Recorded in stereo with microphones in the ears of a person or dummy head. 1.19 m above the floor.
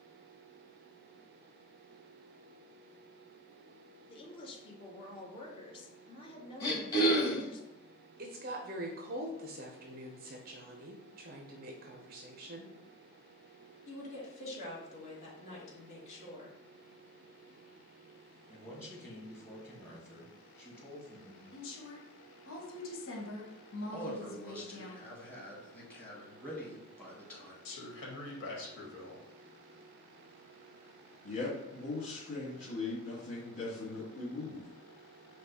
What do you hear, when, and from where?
4.1 s a woman speaking: 35° left (ahead or behind), 1.0 m
6.6 s throat clearing: 20° left (ahead or behind), 1.8 m
8.2 s a woman speaking: 50° right (ahead or behind), 0.8 m
13.9 s a woman speaking: 45° left (ahead or behind), 1.6 m
18.5 s a man speaking: 15° left (ahead or behind), 1.7 m
21.5 s a woman speaking: 70° left (ahead or behind), 1.5 m
23.9 s a man speaking: 10° left (ahead or behind), 1.4 m
27.6 s a man speaking: 75° left (ahead or behind), 1.6 m
31.2 s a man speaking: 75° left (ahead or behind), 1.8 m